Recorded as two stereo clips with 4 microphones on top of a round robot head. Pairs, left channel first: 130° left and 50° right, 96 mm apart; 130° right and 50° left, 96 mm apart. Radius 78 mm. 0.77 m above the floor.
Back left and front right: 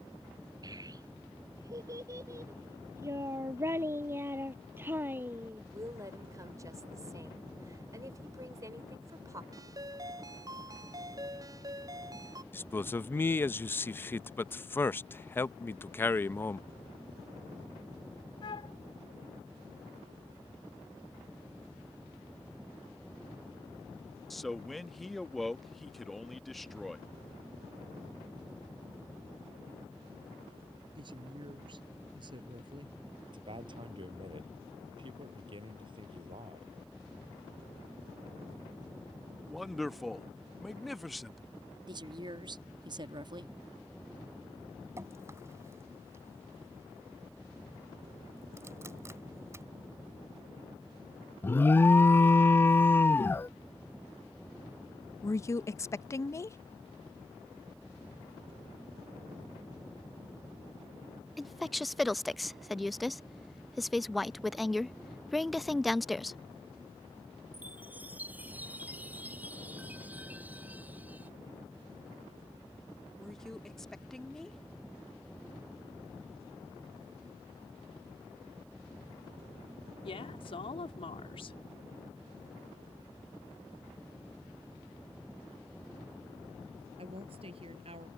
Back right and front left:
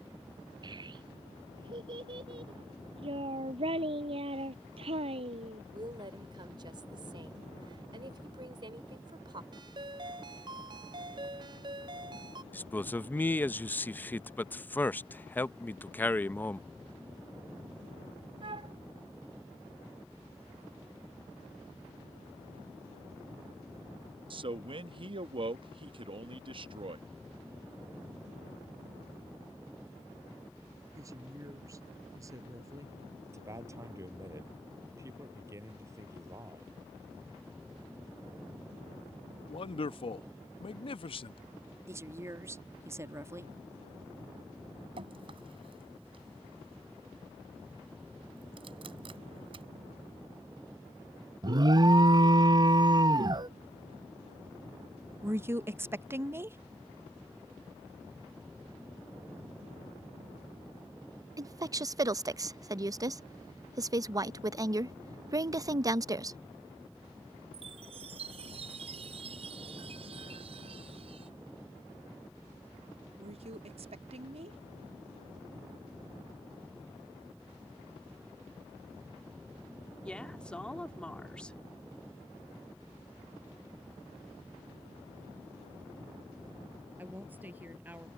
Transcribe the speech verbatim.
You're running out of time. We'll let him come just the same. And if he brings anything for Papa... Dispose of me as you see fit, but first, help me to carry him home. So when he awoke, he could only destroy. It's years, he said roughly. It's a bad time to admit it. People are beginning to think you lied. Wonderful. Magnificent. These are years, he said roughly. Were you expecting me? Infectious fiddlesticks, said Eustace, his face white with anger. Bring the thing downstairs. Were you expecting me? Yes, all of Mars. I won't stay here an hour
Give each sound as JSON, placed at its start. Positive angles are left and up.
{"t": 0.6, "sound": "a child speaking", "azimuth_deg": 0}
{"t": 5.7, "sound": "a woman speaking", "azimuth_deg": 5}
{"t": 9.5, "sound": "a ringtone", "azimuth_deg": 5}
{"t": 12.5, "sound": "a man speaking", "azimuth_deg": 175}
{"t": 18.4, "sound": "a flute", "azimuth_deg": 85}
{"t": 24.3, "sound": "a man speaking", "azimuth_deg": 40}
{"t": 30.9, "sound": "a woman speaking", "azimuth_deg": -10}
{"t": 33.3, "sound": "a man speaking", "azimuth_deg": -10}
{"t": 39.5, "sound": "a man speaking", "azimuth_deg": -140}
{"t": 41.9, "sound": "a woman speaking", "azimuth_deg": -10}
{"t": 45.0, "sound": "dripping", "azimuth_deg": 15}
{"t": 51.4, "sound": "an alarm", "azimuth_deg": 70}
{"t": 55.2, "sound": "a woman speaking", "azimuth_deg": 95}
{"t": 61.4, "sound": "a woman speaking", "azimuth_deg": 40}
{"t": 67.5, "sound": "a chime", "azimuth_deg": 25}
{"t": 73.2, "sound": "a woman speaking", "azimuth_deg": 45}
{"t": 80.0, "sound": "a woman speaking", "azimuth_deg": 150}
{"t": 87.0, "sound": "a woman speaking", "azimuth_deg": -25}